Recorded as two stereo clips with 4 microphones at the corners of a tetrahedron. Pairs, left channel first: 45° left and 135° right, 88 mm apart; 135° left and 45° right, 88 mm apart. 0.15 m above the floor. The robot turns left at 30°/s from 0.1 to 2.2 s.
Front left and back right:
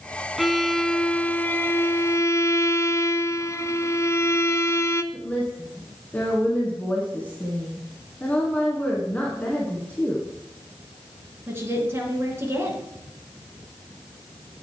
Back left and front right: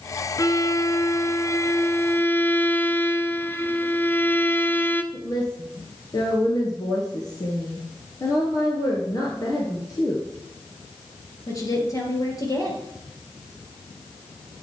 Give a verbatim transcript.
Listen, there are women's voices singing, and on my word, not badly too. But you didn't tell me where to get it.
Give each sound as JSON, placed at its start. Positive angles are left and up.
{"t": 0.4, "sound": "a violin", "azimuth_deg": 135, "distance_m": 0.6}
{"t": 5.1, "sound": "a woman speaking", "azimuth_deg": 115, "distance_m": 1.6}
{"t": 11.5, "sound": "a woman speaking", "azimuth_deg": 170, "distance_m": 3.0}